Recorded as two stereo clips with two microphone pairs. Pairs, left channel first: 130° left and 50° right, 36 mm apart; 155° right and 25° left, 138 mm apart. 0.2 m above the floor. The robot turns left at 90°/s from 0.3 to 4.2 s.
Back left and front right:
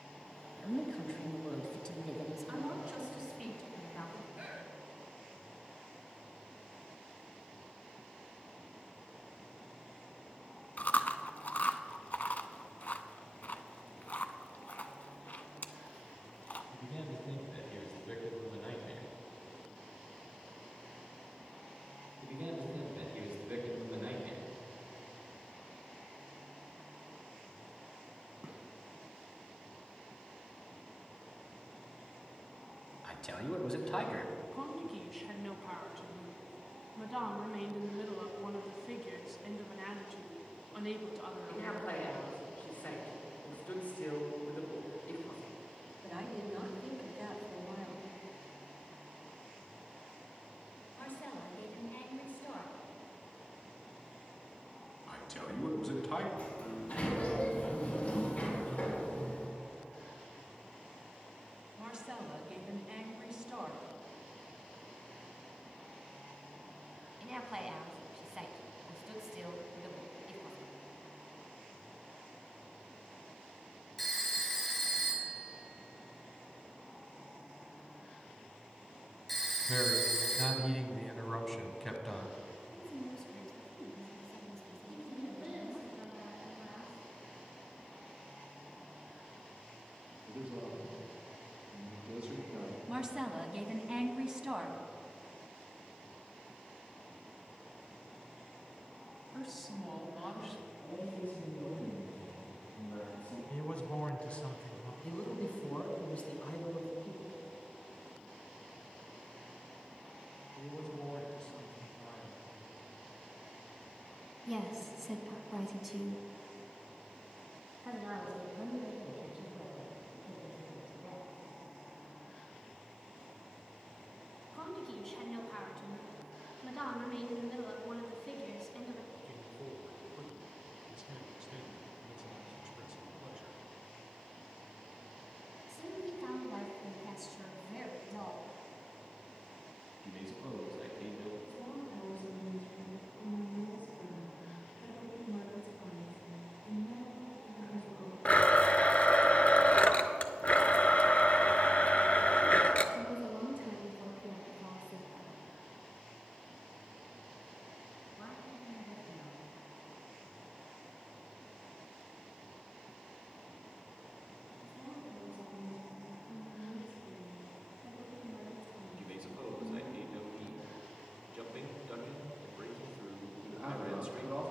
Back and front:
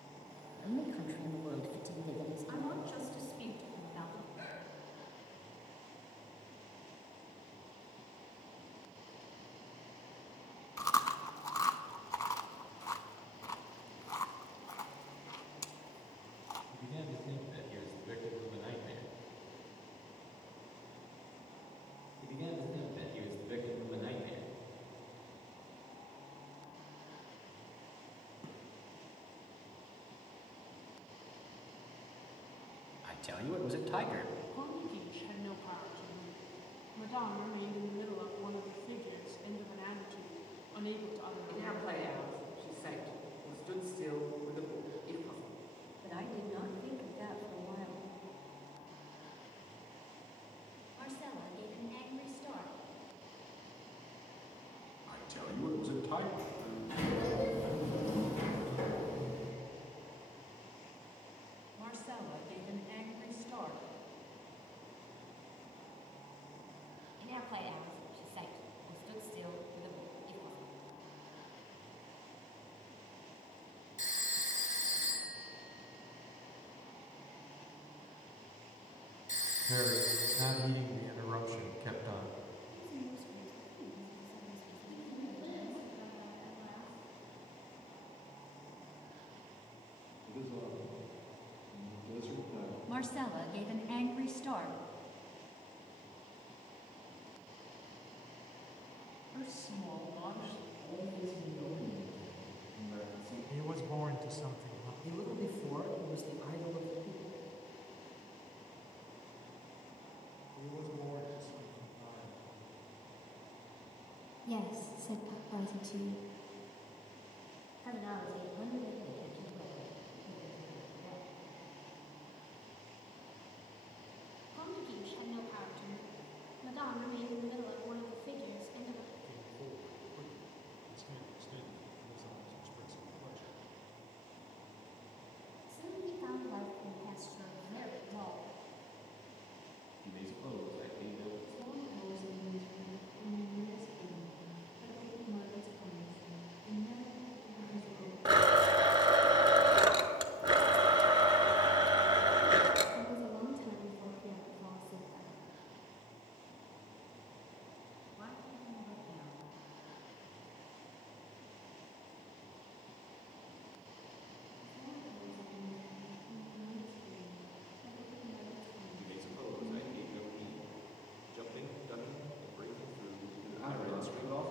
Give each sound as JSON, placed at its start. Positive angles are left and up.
{"t": 0.6, "sound": "a woman speaking", "azimuth_deg": -160, "distance_m": 1.0}
{"t": 2.5, "sound": "a woman speaking", "azimuth_deg": -45, "distance_m": 3.0}
{"t": 4.4, "sound": "a man speaking", "azimuth_deg": -90, "distance_m": 3.5}
{"t": 10.8, "sound": "chewing", "azimuth_deg": 145, "distance_m": 0.5}
{"t": 16.7, "sound": "a man speaking", "azimuth_deg": 125, "distance_m": 1.3}
{"t": 22.2, "sound": "a man speaking", "azimuth_deg": -45, "distance_m": 3.5}
{"t": 28.4, "sound": "a gunshot", "azimuth_deg": -10, "distance_m": 1.9}
{"t": 33.0, "sound": "a man speaking", "azimuth_deg": 125, "distance_m": 1.0}
{"t": 34.5, "sound": "a woman speaking", "azimuth_deg": -130, "distance_m": 1.2}
{"t": 41.5, "sound": "a woman speaking", "azimuth_deg": 155, "distance_m": 3.0}
{"t": 46.0, "sound": "a woman speaking", "azimuth_deg": -45, "distance_m": 1.6}
{"t": 50.9, "sound": "a woman speaking", "azimuth_deg": 150, "distance_m": 2.5}
{"t": 55.1, "sound": "a man speaking", "azimuth_deg": -150, "distance_m": 1.8}
{"t": 56.4, "sound": "a sliding door", "azimuth_deg": 180, "distance_m": 3.0}
{"t": 61.8, "sound": "a woman speaking", "azimuth_deg": -40, "distance_m": 1.7}
{"t": 67.2, "sound": "a woman speaking", "azimuth_deg": 10, "distance_m": 1.3}
{"t": 74.0, "sound": "a phone ringing", "azimuth_deg": -140, "distance_m": 2.0}
{"t": 79.7, "sound": "a man speaking", "azimuth_deg": 50, "distance_m": 1.0}
{"t": 82.7, "sound": "a woman speaking", "azimuth_deg": -165, "distance_m": 2.0}
{"t": 84.9, "sound": "a woman speaking", "azimuth_deg": -105, "distance_m": 2.5}
{"t": 90.3, "sound": "a man speaking", "azimuth_deg": -80, "distance_m": 4.0}
{"t": 92.9, "sound": "a woman speaking", "azimuth_deg": -80, "distance_m": 1.1}
{"t": 99.3, "sound": "a woman speaking", "azimuth_deg": -130, "distance_m": 1.5}
{"t": 100.8, "sound": "a man speaking", "azimuth_deg": 150, "distance_m": 3.0}
{"t": 103.5, "sound": "a man speaking", "azimuth_deg": 120, "distance_m": 1.2}
{"t": 105.0, "sound": "a man speaking", "azimuth_deg": 135, "distance_m": 1.6}
{"t": 110.5, "sound": "a man speaking", "azimuth_deg": -165, "distance_m": 3.0}
{"t": 114.5, "sound": "a woman speaking", "azimuth_deg": -125, "distance_m": 1.3}
{"t": 117.8, "sound": "a woman speaking", "azimuth_deg": -80, "distance_m": 1.7}
{"t": 124.5, "sound": "a woman speaking", "azimuth_deg": -150, "distance_m": 1.9}
{"t": 129.2, "sound": "a man speaking", "azimuth_deg": -20, "distance_m": 1.4}
{"t": 135.7, "sound": "a woman speaking", "azimuth_deg": 40, "distance_m": 1.6}
{"t": 140.0, "sound": "a man speaking", "azimuth_deg": -120, "distance_m": 1.2}
{"t": 141.4, "sound": "a woman speaking", "azimuth_deg": 160, "distance_m": 4.0}
{"t": 148.2, "sound": "a blender", "azimuth_deg": 85, "distance_m": 0.6}
{"t": 152.9, "sound": "a woman speaking", "azimuth_deg": -15, "distance_m": 3.0}
{"t": 158.2, "sound": "a woman speaking", "azimuth_deg": 125, "distance_m": 2.0}
{"t": 164.6, "sound": "a woman speaking", "azimuth_deg": -55, "distance_m": 4.0}
{"t": 169.0, "sound": "a man speaking", "azimuth_deg": -35, "distance_m": 2.0}
{"t": 173.4, "sound": "a man speaking", "azimuth_deg": -65, "distance_m": 3.5}